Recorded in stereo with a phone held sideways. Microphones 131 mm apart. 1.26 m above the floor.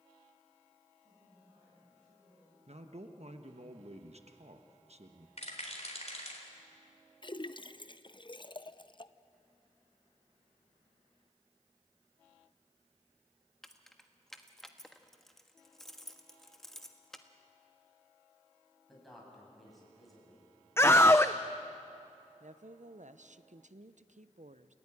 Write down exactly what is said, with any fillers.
Now don't mind an old lady's talk, said Nick. The doctor hissed visibly. Nevertheless, she continued to keep orders.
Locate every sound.
1.0 s a woman speaking: 60° right (ahead or behind), 9.5 m
2.7 s a man speaking: 55° right (ahead or behind), 1.2 m
5.4 s a rattle: 55° left (ahead or behind), 3.5 m
7.2 s a splash: 35° left (ahead or behind), 0.6 m
13.6 s keys jangling: 5° left (ahead or behind), 1.3 m
18.9 s a man speaking: centre (ahead or behind), 7 m
20.8 s a scream: 20° left (ahead or behind), 0.5 m
22.4 s a woman speaking: 65° right (ahead or behind), 0.7 m